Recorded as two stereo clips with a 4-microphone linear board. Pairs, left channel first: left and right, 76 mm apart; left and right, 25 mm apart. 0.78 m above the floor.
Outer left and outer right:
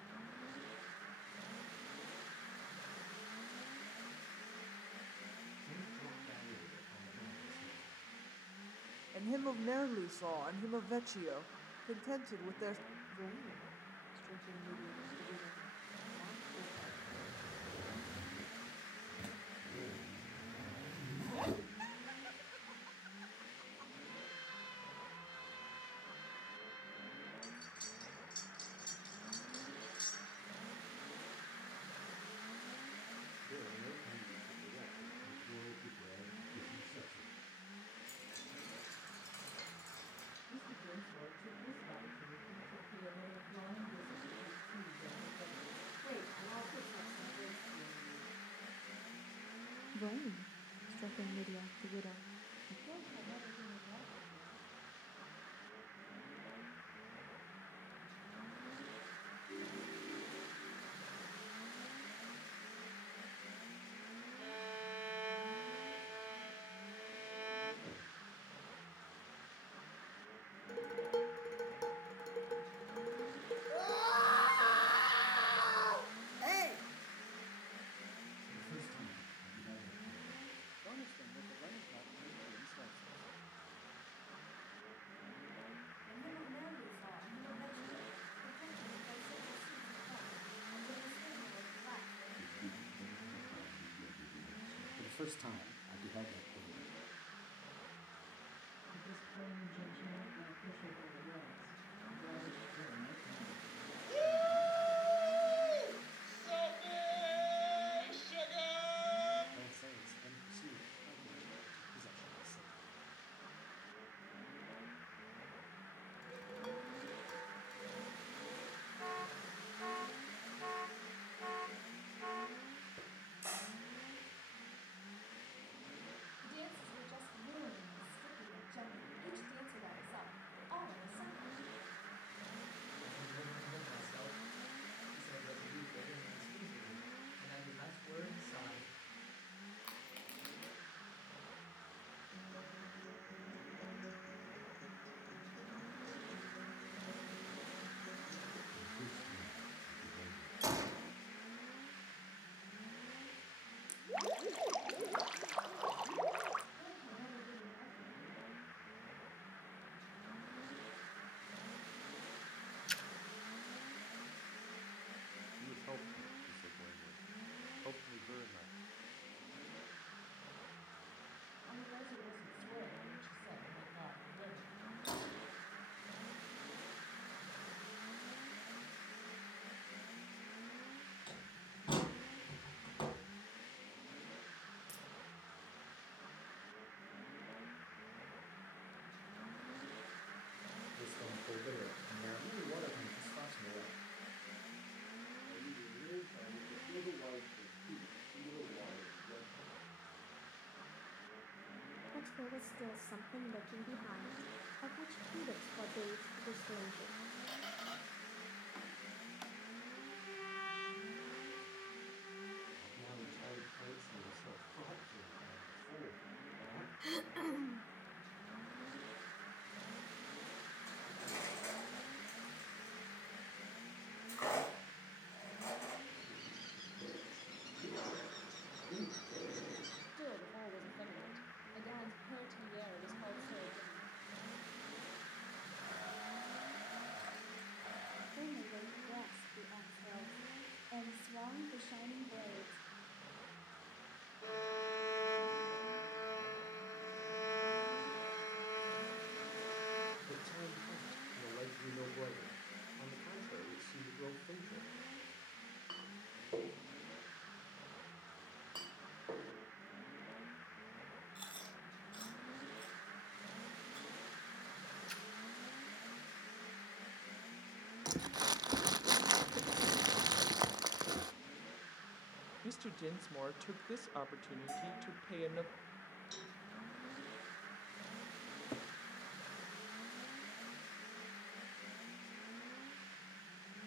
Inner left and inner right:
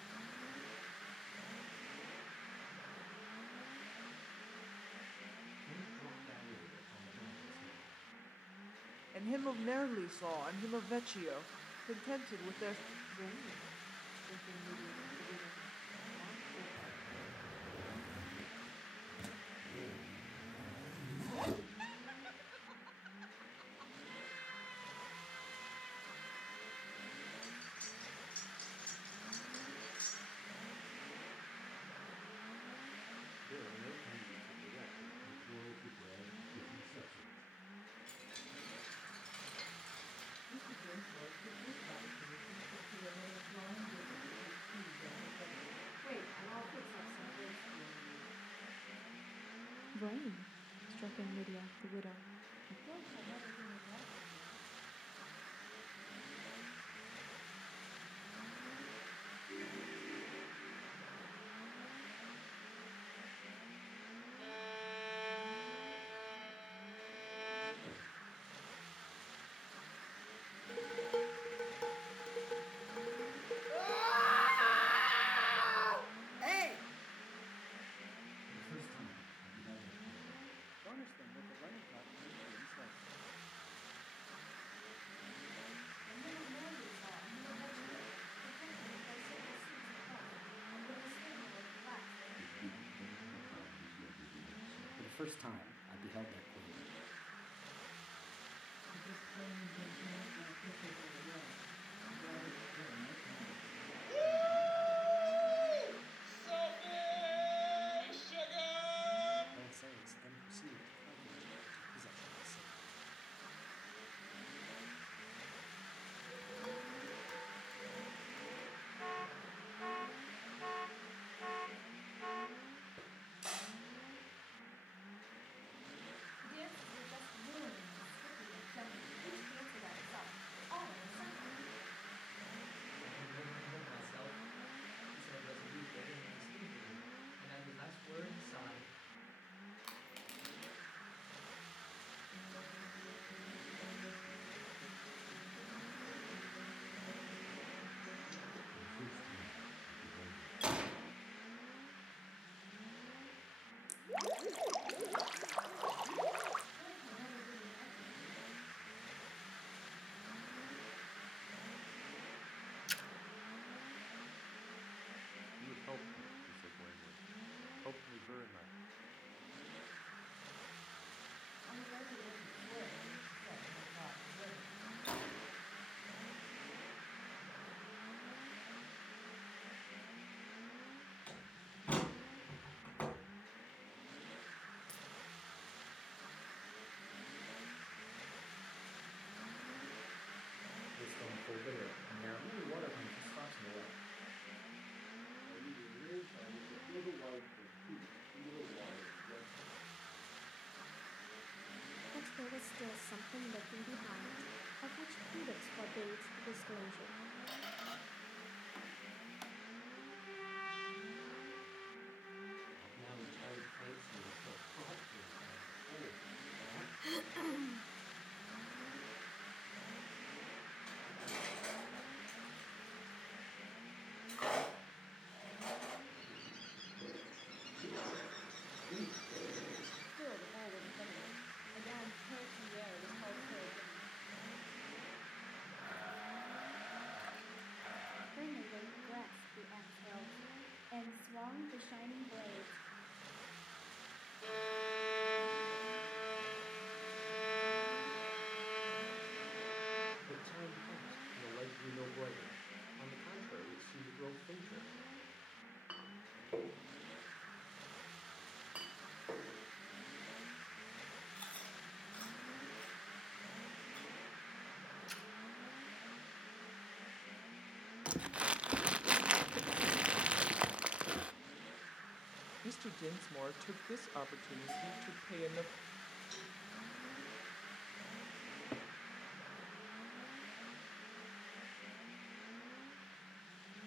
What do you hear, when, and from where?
5.7 s a man speaking: 30° left (ahead or behind), 7.5 m; by 8.0 s 40° left (ahead or behind), 8 m
9.1 s a woman speaking: 40° right (ahead or behind), 0.6 m
13.1 s a woman speaking: 5° right (ahead or behind), 1.7 m
16.8 s a zipper: 15° right (ahead or behind), 2.5 m
21.8 s laughter: 35° right (ahead or behind), 1.4 m
24.0 s a trumpet: 65° left (ahead or behind), 9.5 m
27.4 s cutlery clinking: 70° left (ahead or behind), 7 m
33.4 s a man speaking: 55° right (ahead or behind), 2.5 m
35.2 s a man speaking: 35° left (ahead or behind), 6 m
38.1 s a chime: 35° left (ahead or behind), 3 m
40.5 s a woman speaking: 55° left (ahead or behind), 6.5 m
46.0 s a woman speaking: 50° left (ahead or behind), 6.5 m
49.9 s a woman speaking: 35° left (ahead or behind), 0.9 m
52.9 s a woman speaking: 55° right (ahead or behind), 1.9 m
59.5 s a ringtone: 75° left (ahead or behind), 3 m
64.4 s a violin: 20° right (ahead or behind), 2 m
67.8 s knocking: 20° left (ahead or behind), 6 m
70.7 s dishes clattering: 50° left (ahead or behind), 1.8 m
73.7 s a scream: 60° left (ahead or behind), 3 m
76.4 s a shout: 40° right (ahead or behind), 1.5 m
78.5 s a man speaking: 50° left (ahead or behind), 9 m
80.8 s a man speaking: 55° left (ahead or behind), 1.3 m
86.1 s a woman speaking: 20° left (ahead or behind), 5 m
92.4 s a man speaking: 50° left (ahead or behind), 8.5 m
95.0 s a man speaking: 70° right (ahead or behind), 1.4 m
98.9 s a woman speaking: 40° left (ahead or behind), 7 m
102.7 s a man speaking: 55° left (ahead or behind), 7.5 m
104.1 s a shout: centre (ahead or behind), 4.5 m
109.5 s a man speaking: 10° left (ahead or behind), 2 m
116.2 s dishes clattering: 5° right (ahead or behind), 5 m
119.0 s an alarm: 30° right (ahead or behind), 2.5 m
123.0 s a crack: 30° right (ahead or behind), 1.8 m
126.4 s a woman speaking: 70° right (ahead or behind), 4.5 m
133.0 s a man speaking: 35° left (ahead or behind), 9 m
139.8 s crushing: 20° left (ahead or behind), 4 m
142.3 s a guitar: 35° right (ahead or behind), 2.5 m
148.7 s a man speaking: 65° left (ahead or behind), 9.5 m
150.6 s a gunshot: 45° right (ahead or behind), 1.7 m
153.9 s dripping: 10° right (ahead or behind), 0.6 m
156.8 s a woman speaking: 65° left (ahead or behind), 6 m
162.9 s a splash: 10° left (ahead or behind), 0.7 m
165.6 s a man speaking: 55° right (ahead or behind), 0.9 m
171.7 s a woman speaking: 85° right, 4 m
175.1 s a gunshot: 65° left (ahead or behind), 1.5 m
181.3 s a door slam: 80° left, 4.5 m
184.9 s a crack: 35° left (ahead or behind), 8.5 m
190.9 s a man speaking: 75° right (ahead or behind), 3.5 m
195.4 s a man speaking: 40° left (ahead or behind), 8.5 m
202.1 s a woman speaking: 15° left (ahead or behind), 0.9 m
207.5 s a squeak: 5° right (ahead or behind), 1.5 m
210.0 s a trumpet: 25° left (ahead or behind), 5.5 m
212.8 s a man speaking: 50° left (ahead or behind), 5.5 m
217.0 s throat clearing: 5° right (ahead or behind), 0.8 m
220.9 s cutlery clinking: 35° left (ahead or behind), 4 m
226.1 s a bird: 50° left (ahead or behind), 8 m
230.2 s a woman speaking: 55° left (ahead or behind), 1.2 m
235.8 s a blender: 80° right, 4.5 m
238.4 s a woman speaking: 65° right (ahead or behind), 1.9 m
244.4 s a violin: 40° left (ahead or behind), 1.1 m
250.3 s a man speaking: 60° left (ahead or behind), 3 m
255.9 s a clink: 70° right (ahead or behind), 2.5 m
261.4 s chewing: 85° left, 5 m
265.1 s a splash: 5° left (ahead or behind), 4 m
268.1 s crumpling: 55° right (ahead or behind), 0.6 m
272.6 s a woman speaking: 5° right (ahead or behind), 0.8 m
274.7 s a bell: 30° left (ahead or behind), 6.5 m
276.3 s a cowbell: 5° right (ahead or behind), 5.5 m
278.5 s a cupboard door: 65° left (ahead or behind), 0.8 m